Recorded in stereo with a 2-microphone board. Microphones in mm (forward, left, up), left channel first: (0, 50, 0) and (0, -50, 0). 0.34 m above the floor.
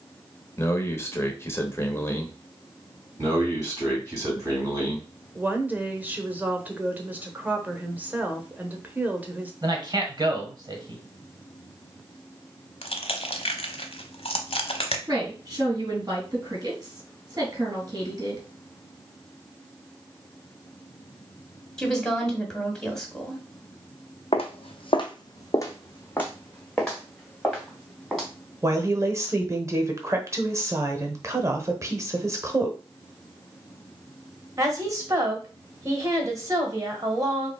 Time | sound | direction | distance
0.6 | a man speaking | 25° left (ahead or behind) | 0.9 m
3.2 | a man speaking | 30° right (ahead or behind) | 3 m
5.3 | a woman speaking | 15° right (ahead or behind) | 0.8 m
9.6 | a man speaking | 40° right (ahead or behind) | 1.4 m
12.8 | crushing | 75° left (ahead or behind) | 0.8 m
15.1 | a woman speaking | 40° right (ahead or behind) | 2.5 m
21.8 | a woman speaking | 5° left (ahead or behind) | 1.6 m
24.3 | footsteps | 70° left (ahead or behind) | 0.8 m
28.6 | a woman speaking | 30° right (ahead or behind) | 0.9 m
34.6 | a woman speaking | 35° right (ahead or behind) | 1.4 m